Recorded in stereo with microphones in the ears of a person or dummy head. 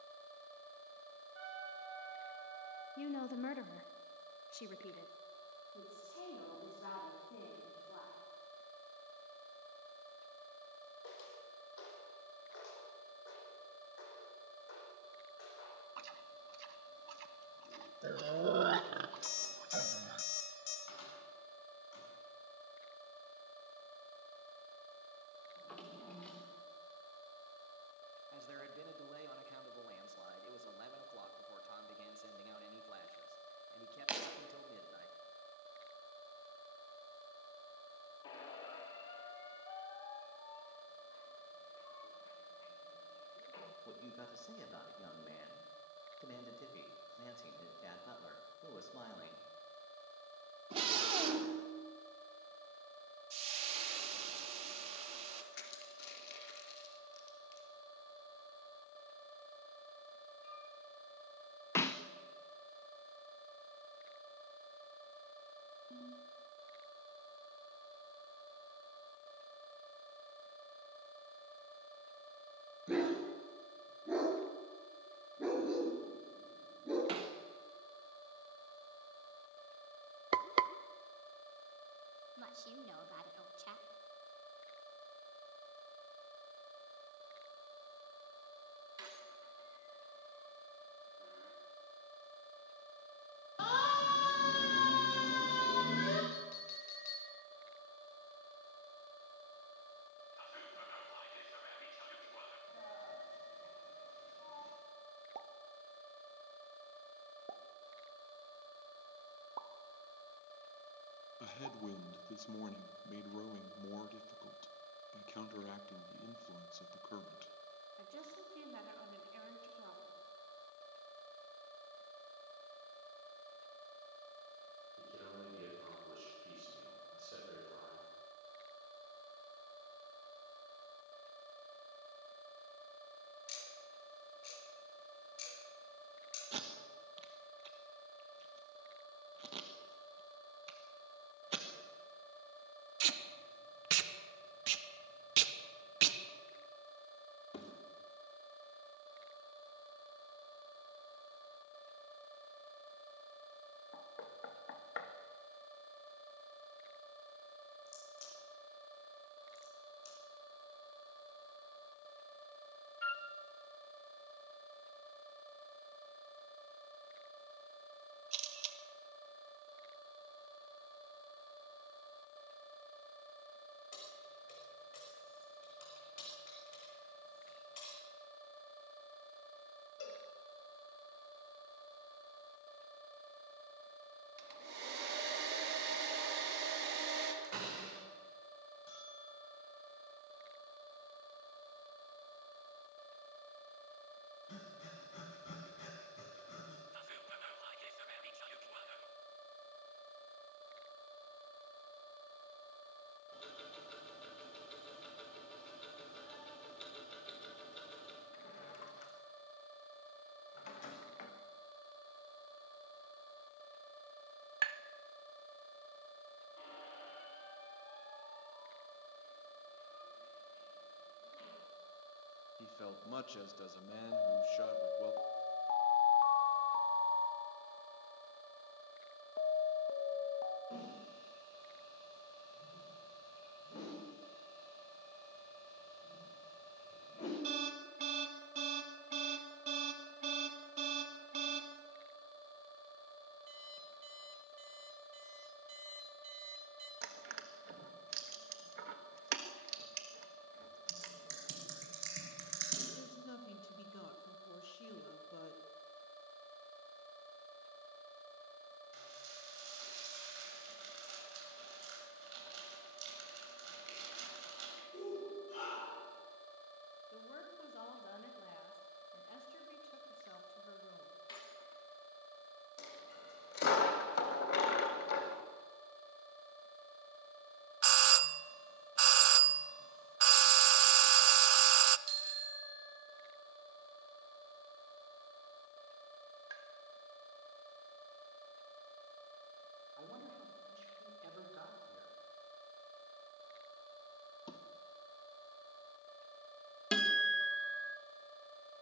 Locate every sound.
1.4 s a trumpet: 85° right, 8 m
3.0 s a woman speaking: 50° left (ahead or behind), 1.1 m
5.7 s a woman speaking: 65° left (ahead or behind), 4.5 m
11.0 s footsteps: 65° left (ahead or behind), 3.5 m; by 15.8 s 75° left (ahead or behind), 7 m
16.0 s chewing: 55° right (ahead or behind), 0.8 m
19.2 s an alarm clock: 70° left (ahead or behind), 3 m
20.9 s a cupboard door: 80° left, 8 m
25.6 s a drawer: 10° left (ahead or behind), 3.5 m
28.3 s a man speaking: 50° right (ahead or behind), 1.8 m
34.1 s breaking glass: 10° right (ahead or behind), 5.5 m
38.2 s a squeak: 25° left (ahead or behind), 0.8 m
43.9 s a man speaking: 15° left (ahead or behind), 2.5 m
50.7 s a scream: 35° right (ahead or behind), 4.5 m
53.3 s frying: 40° right (ahead or behind), 3 m
55.5 s crushing: 60° left (ahead or behind), 4 m
60.4 s a flute: 70° left (ahead or behind), 6.5 m
61.8 s a snare drum: 20° left (ahead or behind), 1.0 m
65.9 s a ringtone: 20° left (ahead or behind), 2.5 m
72.9 s a dog barking: 5° right (ahead or behind), 7.5 m
77.1 s hammering: 30° right (ahead or behind), 1.7 m
80.3 s frying: 35° right (ahead or behind), 0.6 m
82.4 s a woman speaking: 80° right, 1.7 m
89.0 s a squeak: 20° right (ahead or behind), 2.5 m
93.6 s a siren: 75° left (ahead or behind), 2.5 m; by 96.2 s 50° left (ahead or behind), 3.5 m
96.3 s a clink: 40° left (ahead or behind), 9.5 m
100.4 s whispering: 20° left (ahead or behind), 4.5 m
102.7 s a dropped coin: 35° left (ahead or behind), 5.5 m
105.3 s a pop: 40° right (ahead or behind), 1.0 m
111.4 s a man speaking: 55° left (ahead or behind), 1.0 m
118.0 s a woman speaking: 45° right (ahead or behind), 3.5 m
125.0 s a man speaking: 80° right, 6 m
133.5 s ticking: 60° left (ahead or behind), 7 m
136.5 s tape being pulled: 30° right (ahead or behind), 1.2 m
143.0 s tape being pulled: 80° right, 1.4 m
147.5 s a thud: 30° left (ahead or behind), 1.7 m
153.9 s knocking: 65° left (ahead or behind), 1.8 m
157.9 s a crack: 75° left (ahead or behind), 8 m
163.0 s a flute: 15° left (ahead or behind), 0.9 m
168.3 s a camera shutter: 40° right (ahead or behind), 1.7 m
173.9 s keys jangling: 50° left (ahead or behind), 6 m
180.0 s a cowbell: 75° left (ahead or behind), 5 m
184.4 s a hair dryer: 65° right (ahead or behind), 4 m
187.4 s a door slam: 45° right (ahead or behind), 5.5 m
188.9 s a buzzer: 35° left (ahead or behind), 8 m
194.5 s breathing: 40° left (ahead or behind), 3 m
196.9 s whispering: 40° right (ahead or behind), 1.5 m
203.3 s ticking: 5° left (ahead or behind), 6 m
208.3 s a drawer: 35° left (ahead or behind), 1.2 m
214.6 s tapping: 20° right (ahead or behind), 0.5 m
216.6 s a squeak: 70° left (ahead or behind), 7 m
222.6 s a man speaking: 75° left (ahead or behind), 1.5 m
224.1 s an alarm: 65° left (ahead or behind), 1.7 m
230.7 s a whoosh: 45° left (ahead or behind), 6 m
237.4 s an alarm: 45° right (ahead or behind), 2.5 m
243.5 s an alarm clock: 35° right (ahead or behind), 3 m
247.0 s crushing: 50° right (ahead or behind), 1.3 m
250.9 s typing on a keyboard: 65° right (ahead or behind), 5.5 m
252.9 s a woman speaking: 65° left (ahead or behind), 1.8 m
258.9 s dishes clattering: 80° right, 7 m
264.9 s a shout: 45° left (ahead or behind), 8.5 m
267.1 s a woman speaking: 45° left (ahead or behind), 2.5 m
271.3 s a squeak: 25° left (ahead or behind), 2.5 m
272.8 s a dropped coin: 55° left (ahead or behind), 2.5 m
277.8 s a doorbell: 70° right (ahead or behind), 0.5 m
282.1 s a bicycle bell: 65° right (ahead or behind), 4.5 m
286.5 s tapping: 25° right (ahead or behind), 1.5 m
290.0 s a man speaking: 80° right, 4.5 m
294.5 s a thud: 25° left (ahead or behind), 1.7 m
296.9 s a guitar: 5° left (ahead or behind), 2.5 m